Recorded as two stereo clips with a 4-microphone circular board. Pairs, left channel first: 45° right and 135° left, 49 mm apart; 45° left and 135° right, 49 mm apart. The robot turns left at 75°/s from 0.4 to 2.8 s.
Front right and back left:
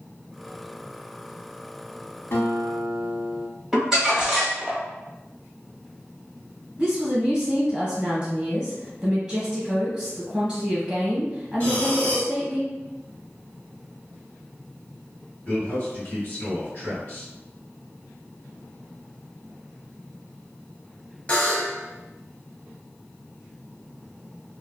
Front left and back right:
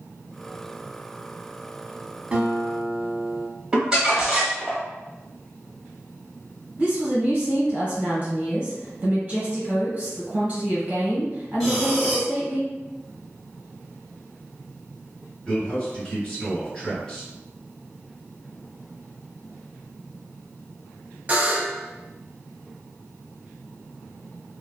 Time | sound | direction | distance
2.3 | a guitar | 75° right | 0.6 m
3.7 | crumpling | 150° right | 1.5 m
6.8 | a woman speaking | 160° right | 1.3 m
11.6 | breathing | 35° right | 1.8 m
15.4 | a man speaking | 25° right | 1.7 m
21.3 | a buzzer | 95° right | 0.8 m